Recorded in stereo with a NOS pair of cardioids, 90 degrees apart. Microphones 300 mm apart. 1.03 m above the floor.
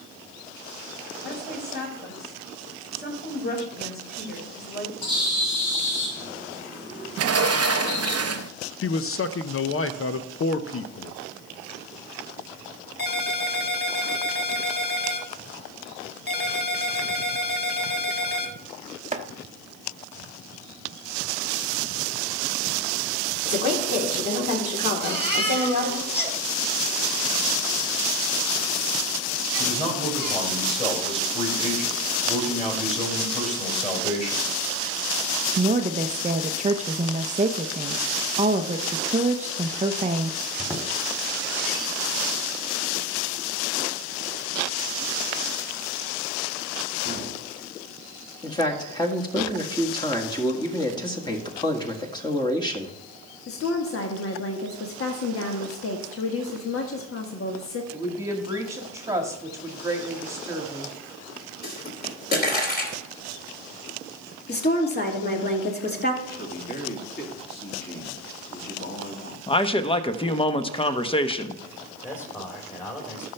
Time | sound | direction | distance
1.2 | a woman speaking | 40° left | 5 m
5.0 | a bird | 60° left | 5 m
7.2 | a sliding door | 55° right | 0.6 m
8.8 | a man speaking | 50° left | 0.7 m
13.0 | a ringtone | 35° left | 1.6 m
19.1 | chopping | 25° right | 0.9 m
23.4 | a woman speaking | 50° left | 3.5 m
25.0 | a baby crying | 20° left | 5.5 m
29.6 | a man speaking | 25° left | 4.5 m
35.6 | a woman speaking | 25° right | 0.6 m
40.6 | a squeak | straight ahead | 2 m
47.0 | knocking | 65° left | 4 m
48.4 | a man speaking | 15° left | 1.7 m
53.5 | a woman speaking | 45° left | 1.5 m
57.9 | a woman speaking | 10° right | 1.6 m
61.6 | a pop | 30° left | 3 m
64.5 | a woman speaking | 35° left | 2 m
66.2 | a man speaking | 35° left | 3 m
69.5 | a man speaking | 20° left | 0.9 m
72.0 | a man speaking | 25° left | 4 m